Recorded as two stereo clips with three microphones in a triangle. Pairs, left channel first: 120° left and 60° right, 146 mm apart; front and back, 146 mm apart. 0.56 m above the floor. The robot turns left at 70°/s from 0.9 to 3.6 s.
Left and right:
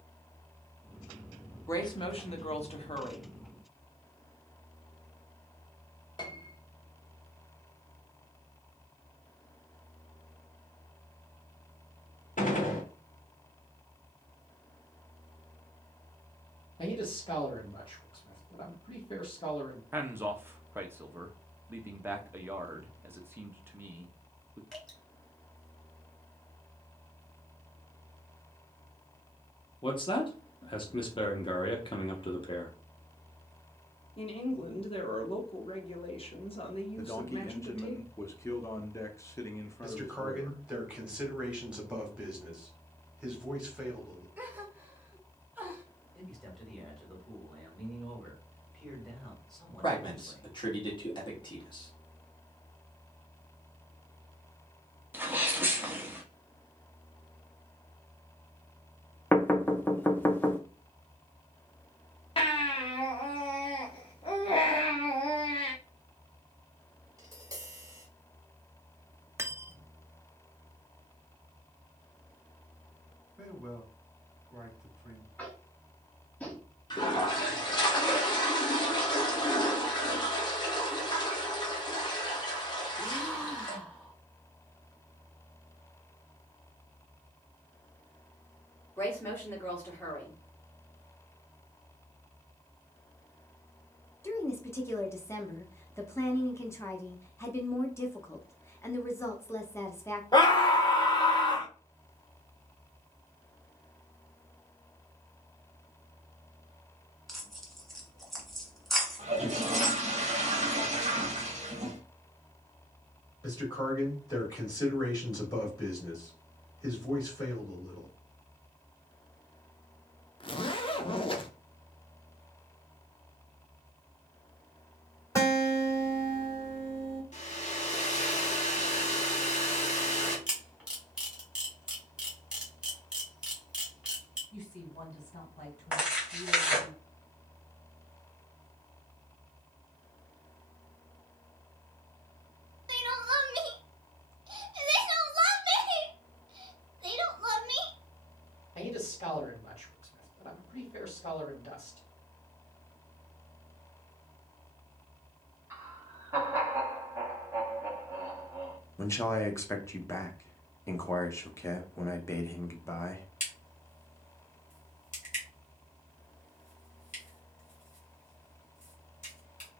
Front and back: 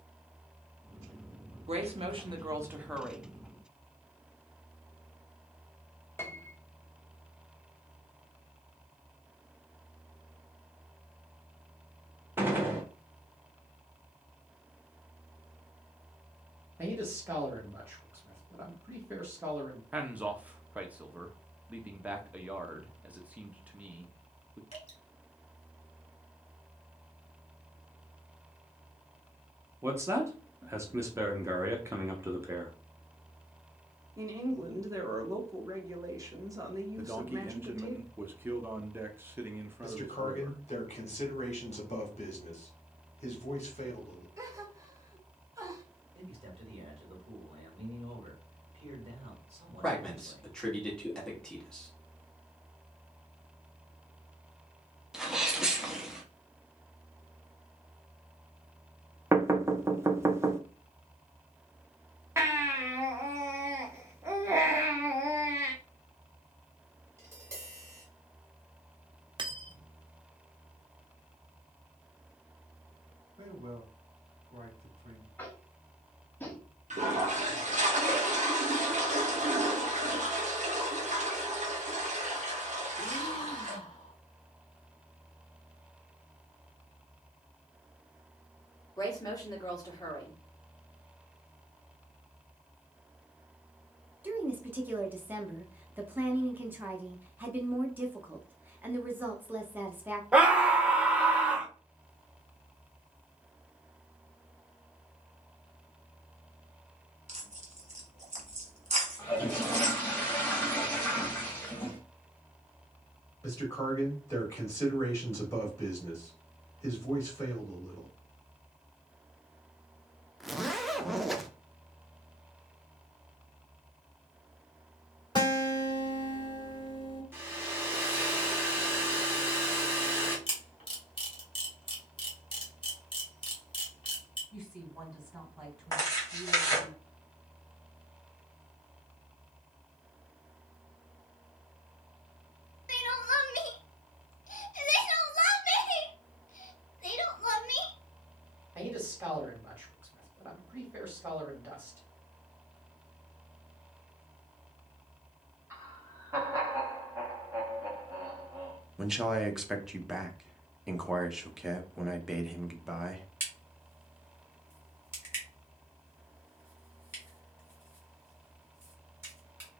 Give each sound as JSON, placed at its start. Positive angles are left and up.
{"t": 1.7, "sound": "a woman speaking", "azimuth_deg": 180, "distance_m": 0.8}
{"t": 6.2, "sound": "a piano", "azimuth_deg": 70, "distance_m": 0.7}
{"t": 12.4, "sound": "a gunshot", "azimuth_deg": 105, "distance_m": 1.1}
{"t": 16.8, "sound": "a man speaking", "azimuth_deg": 120, "distance_m": 1.0}
{"t": 19.9, "sound": "a man speaking", "azimuth_deg": -115, "distance_m": 0.6}
{"t": 24.7, "sound": "dripping", "azimuth_deg": 30, "distance_m": 2.0}
{"t": 29.8, "sound": "a man speaking", "azimuth_deg": 125, "distance_m": 0.7}
{"t": 34.2, "sound": "a woman speaking", "azimuth_deg": 125, "distance_m": 0.9}
{"t": 37.0, "sound": "a man speaking", "azimuth_deg": 140, "distance_m": 0.6}
{"t": 39.8, "sound": "a man speaking", "azimuth_deg": 20, "distance_m": 1.3}
{"t": 44.4, "sound": "a gasp", "azimuth_deg": -130, "distance_m": 0.7}
{"t": 46.1, "sound": "a man speaking", "azimuth_deg": -155, "distance_m": 1.8}
{"t": 49.8, "sound": "a man speaking", "azimuth_deg": 85, "distance_m": 1.6}
{"t": 55.1, "sound": "a sneeze", "azimuth_deg": -105, "distance_m": 0.9}
{"t": 59.3, "sound": "knocking", "azimuth_deg": 170, "distance_m": 0.6}
{"t": 62.4, "sound": "a baby crying", "azimuth_deg": 120, "distance_m": 1.0}
{"t": 67.2, "sound": "tapping", "azimuth_deg": -120, "distance_m": 1.8}
{"t": 69.4, "sound": "cutlery clinking", "azimuth_deg": -130, "distance_m": 0.5}
{"t": 73.4, "sound": "a man speaking", "azimuth_deg": -145, "distance_m": 1.7}
{"t": 75.4, "sound": "tapping", "azimuth_deg": 55, "distance_m": 1.0}
{"t": 76.9, "sound": "a toilet flushing", "azimuth_deg": 175, "distance_m": 1.0}
{"t": 83.0, "sound": "a gasp", "azimuth_deg": 40, "distance_m": 2.0}
{"t": 89.0, "sound": "a woman speaking", "azimuth_deg": 55, "distance_m": 1.6}
{"t": 94.2, "sound": "a woman speaking", "azimuth_deg": 135, "distance_m": 0.8}
{"t": 100.3, "sound": "a scream", "azimuth_deg": 105, "distance_m": 0.8}
{"t": 107.3, "sound": "tearing paper", "azimuth_deg": -150, "distance_m": 1.1}
{"t": 109.2, "sound": "a toilet flushing", "azimuth_deg": -70, "distance_m": 1.2}
{"t": 113.4, "sound": "a man speaking", "azimuth_deg": 65, "distance_m": 1.9}
{"t": 120.4, "sound": "a zipper", "azimuth_deg": 90, "distance_m": 0.5}
{"t": 125.3, "sound": "a guitar", "azimuth_deg": 55, "distance_m": 1.7}
{"t": 127.3, "sound": "a hair dryer", "azimuth_deg": 110, "distance_m": 1.2}
{"t": 130.5, "sound": "a camera shutter", "azimuth_deg": 20, "distance_m": 1.4}
{"t": 134.5, "sound": "a woman speaking", "azimuth_deg": 95, "distance_m": 2.0}
{"t": 135.9, "sound": "tearing paper", "azimuth_deg": 10, "distance_m": 1.3}
{"t": 142.9, "sound": "crying", "azimuth_deg": -10, "distance_m": 0.6}
{"t": 148.8, "sound": "a man speaking", "azimuth_deg": 110, "distance_m": 1.8}
{"t": 155.7, "sound": "laughter", "azimuth_deg": -125, "distance_m": 1.3}
{"t": 159.0, "sound": "a man speaking", "azimuth_deg": 100, "distance_m": 0.6}
{"t": 163.4, "sound": "a crack", "azimuth_deg": 110, "distance_m": 1.6}